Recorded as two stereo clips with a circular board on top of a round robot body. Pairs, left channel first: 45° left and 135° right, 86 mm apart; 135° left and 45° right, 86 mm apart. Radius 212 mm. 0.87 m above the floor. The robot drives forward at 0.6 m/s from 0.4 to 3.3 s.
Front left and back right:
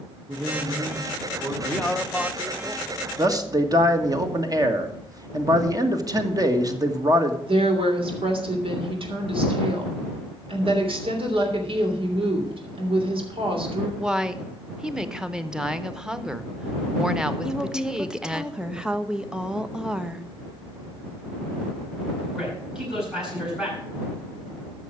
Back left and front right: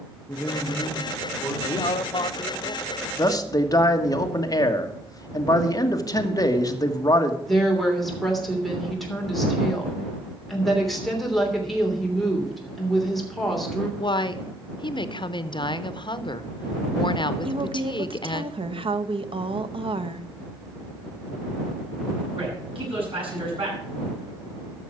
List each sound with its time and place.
0.3 s a man speaking: 160° right, 2 m; by 1.5 s 165° right, 2.5 m
1.6 s a man speaking: 110° left, 0.6 m; by 2.9 s 155° left, 1.1 m
3.2 s a man speaking: straight behind, 1.7 m
7.5 s a woman speaking: 135° right, 3 m
14.0 s a woman speaking: 145° left, 1.1 m
17.4 s a woman speaking: 55° right, 0.9 m
22.4 s a man speaking: 55° right, 8.5 m